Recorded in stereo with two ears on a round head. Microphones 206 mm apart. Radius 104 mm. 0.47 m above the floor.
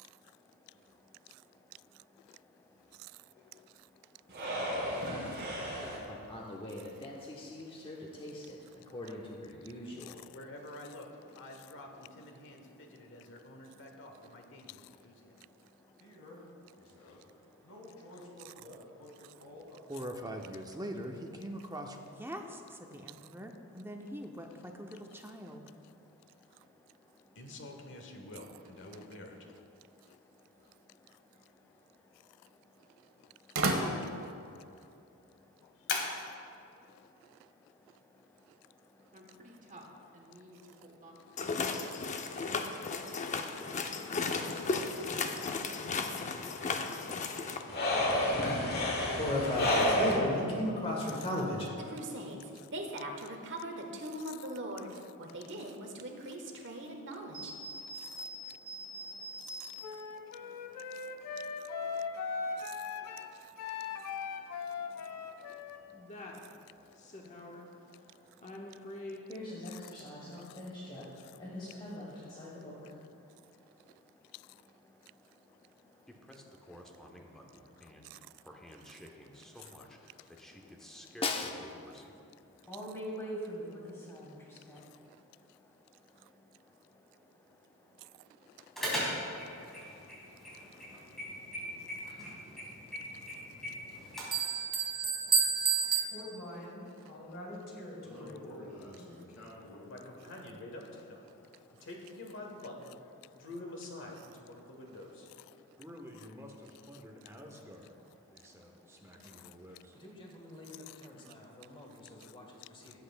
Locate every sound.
4.3 s breathing: 45° right (ahead or behind), 3.5 m
6.1 s a man speaking: 25° left (ahead or behind), 1.1 m
10.3 s a man speaking: 55° left (ahead or behind), 1.3 m
16.0 s a man speaking: 65° left (ahead or behind), 2.5 m
19.9 s a man speaking: 15° right (ahead or behind), 0.7 m
22.1 s a woman speaking: 10° right (ahead or behind), 0.7 m
27.4 s a man speaking: 55° left (ahead or behind), 1.4 m
33.5 s a door slam: 65° right (ahead or behind), 1.3 m
35.9 s breaking glass: 55° left (ahead or behind), 1.6 m
39.1 s a woman speaking: 35° right (ahead or behind), 1.4 m
41.4 s a rattle: 30° left (ahead or behind), 0.7 m
47.7 s breathing: 45° left (ahead or behind), 1.8 m
49.2 s a man speaking: 25° left (ahead or behind), 2 m
51.8 s a woman speaking: 55° right (ahead or behind), 1.3 m
57.3 s an alarm clock: 25° right (ahead or behind), 2.5 m
59.8 s a flute: 80° left, 0.8 m
65.9 s a woman speaking: 30° left (ahead or behind), 1.0 m
69.3 s a woman speaking: 20° left (ahead or behind), 2.0 m
76.1 s a man speaking: centre (ahead or behind), 0.9 m
81.2 s a snare drum: 25° left (ahead or behind), 0.7 m
82.7 s a woman speaking: 10° left (ahead or behind), 2.5 m
88.8 s an alarm: centre (ahead or behind), 3.5 m
94.3 s a bell: 20° right (ahead or behind), 1.3 m
96.1 s a woman speaking: 50° left (ahead or behind), 3 m
98.0 s a man speaking: 80° left, 4.5 m
99.9 s a man speaking: 60° left (ahead or behind), 1.8 m
105.8 s a man speaking: 10° right (ahead or behind), 1.0 m
109.9 s a man speaking: 25° left (ahead or behind), 1.8 m